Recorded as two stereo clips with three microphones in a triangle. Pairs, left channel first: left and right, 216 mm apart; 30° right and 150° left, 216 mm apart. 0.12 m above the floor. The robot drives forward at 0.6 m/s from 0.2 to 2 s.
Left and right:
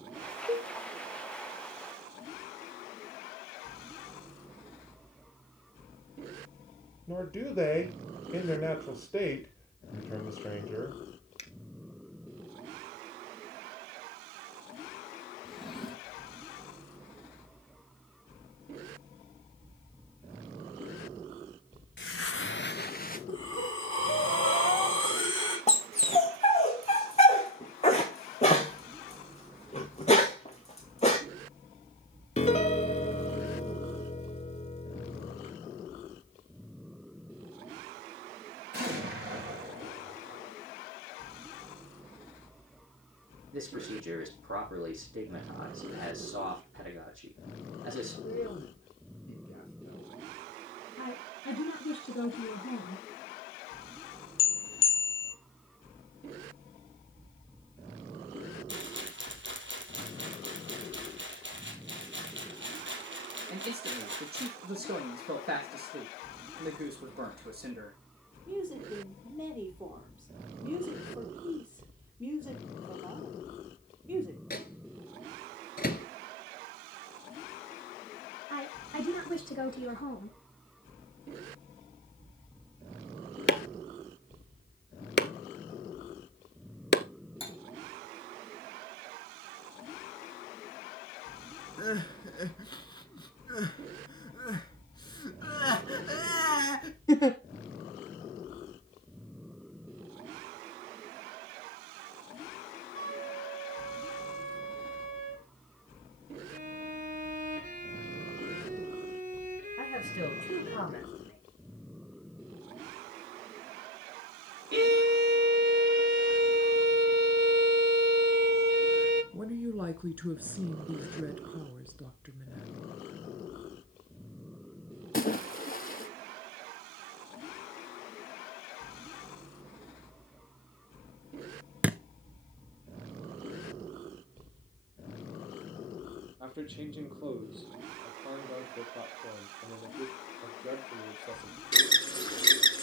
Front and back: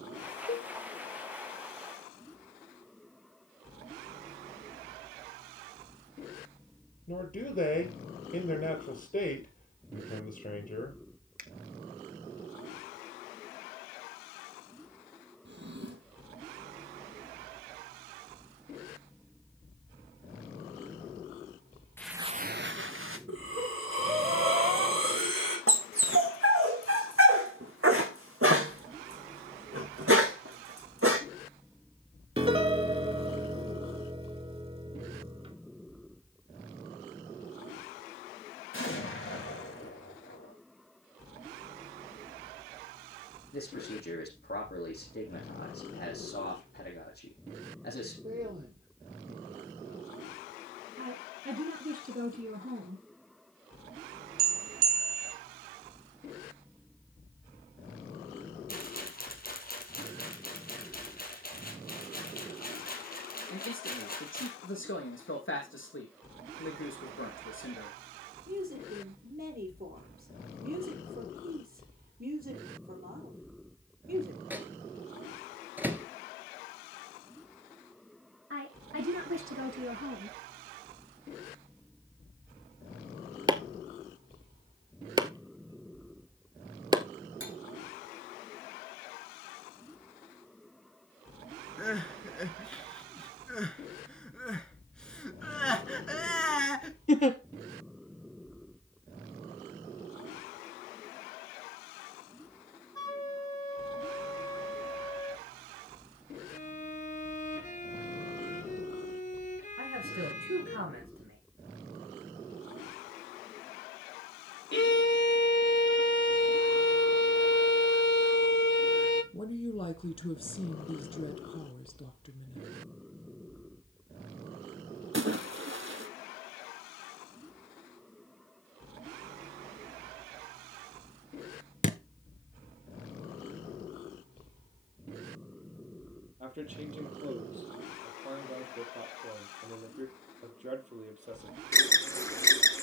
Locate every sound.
0.5 s a cowbell: 20° right, 0.9 m
7.1 s a man speaking: 5° left, 2.5 m
11.4 s a finger snap: 135° left, 1.3 m
15.4 s a drawer: straight behind, 1.9 m
22.0 s footsteps: 50° left, 0.5 m; by 23.2 s 135° left, 1.5 m
23.3 s breathing: 160° left, 7.5 m
25.7 s a dog barking: 150° left, 2 m
32.4 s a piano: 110° left, 0.6 m
38.7 s an explosion: 50° right, 5.5 m
43.5 s a man speaking: 70° right, 6 m
48.2 s a man speaking: 120° left, 3 m
51.0 s a woman speaking: 105° left, 4 m
54.4 s a bell: 110° left, 0.6 m
58.7 s a rattle: 70° right, 2.5 m
63.5 s a man speaking: 50° right, 4.5 m
68.5 s a woman speaking: 170° right, 4 m
74.5 s a microwave: 70° left, 1.4 m
78.5 s a woman speaking: 140° left, 5 m
83.5 s chopping: 85° left, 0.8 m
87.4 s cutlery clinking: 150° left, 3.5 m
91.8 s crying: 50° left, 0.9 m
97.1 s a giggle: 20° left, 1.1 m
103.0 s a flute: 105° right, 2.5 m
106.5 s a violin: 60° right, 1.8 m
109.8 s a man speaking: 145° left, 6 m
114.7 s a violin: 60° right, 0.7 m
119.3 s a woman speaking: 15° right, 1.6 m
125.1 s a splash: 135° left, 0.7 m
131.8 s a thud: 10° right, 0.6 m
136.4 s a man speaking: 155° right, 3 m
141.7 s an alarm: 35° left, 0.9 m